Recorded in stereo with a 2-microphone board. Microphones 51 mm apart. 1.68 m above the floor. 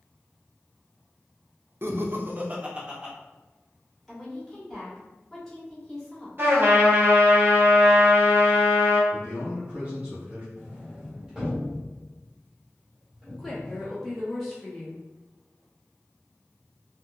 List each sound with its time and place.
1.8 s laughter: 50° right (ahead or behind), 0.5 m; by 3.1 s 20° right (ahead or behind), 1.1 m
4.1 s a woman speaking: 5° left (ahead or behind), 2.0 m
6.4 s a trumpet: 45° right (ahead or behind), 1.0 m
9.1 s a man speaking: 30° right (ahead or behind), 1.9 m
10.6 s a sliding door: 15° right (ahead or behind), 1.4 m
13.4 s a woman speaking: centre (ahead or behind), 1.3 m